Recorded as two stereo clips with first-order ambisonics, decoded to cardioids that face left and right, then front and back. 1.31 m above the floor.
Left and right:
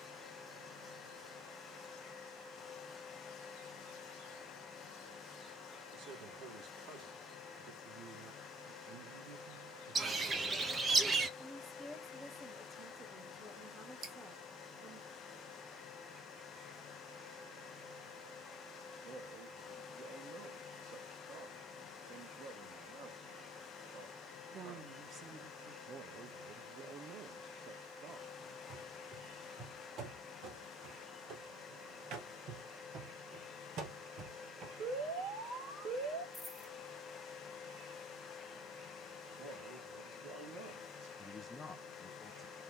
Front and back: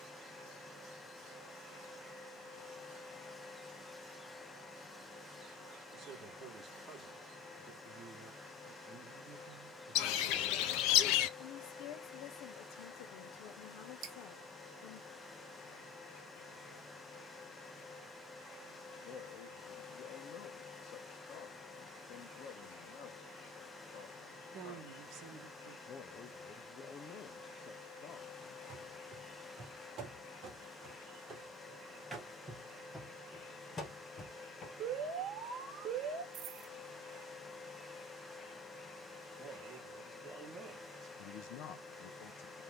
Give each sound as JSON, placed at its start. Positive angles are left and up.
{"t": 5.9, "sound": "a man speaking", "azimuth_deg": -110, "distance_m": 4.0}
{"t": 7.8, "sound": "a man speaking", "azimuth_deg": -115, "distance_m": 1.3}
{"t": 9.9, "sound": "a bird", "azimuth_deg": -20, "distance_m": 0.8}
{"t": 11.4, "sound": "a woman speaking", "azimuth_deg": -5, "distance_m": 2.0}
{"t": 14.0, "sound": "dripping", "azimuth_deg": -135, "distance_m": 1.5}
{"t": 19.0, "sound": "a man speaking", "azimuth_deg": -40, "distance_m": 1.7}
{"t": 24.5, "sound": "a woman speaking", "azimuth_deg": -150, "distance_m": 1.7}
{"t": 25.9, "sound": "a man speaking", "azimuth_deg": -50, "distance_m": 0.7}
{"t": 28.7, "sound": "running footsteps", "azimuth_deg": -140, "distance_m": 3.0}
{"t": 34.8, "sound": "an alarm", "azimuth_deg": -130, "distance_m": 2.0}
{"t": 36.3, "sound": "a dropped coin", "azimuth_deg": 175, "distance_m": 1.4}
{"t": 39.4, "sound": "a man speaking", "azimuth_deg": -105, "distance_m": 2.5}
{"t": 41.2, "sound": "a man speaking", "azimuth_deg": 10, "distance_m": 1.0}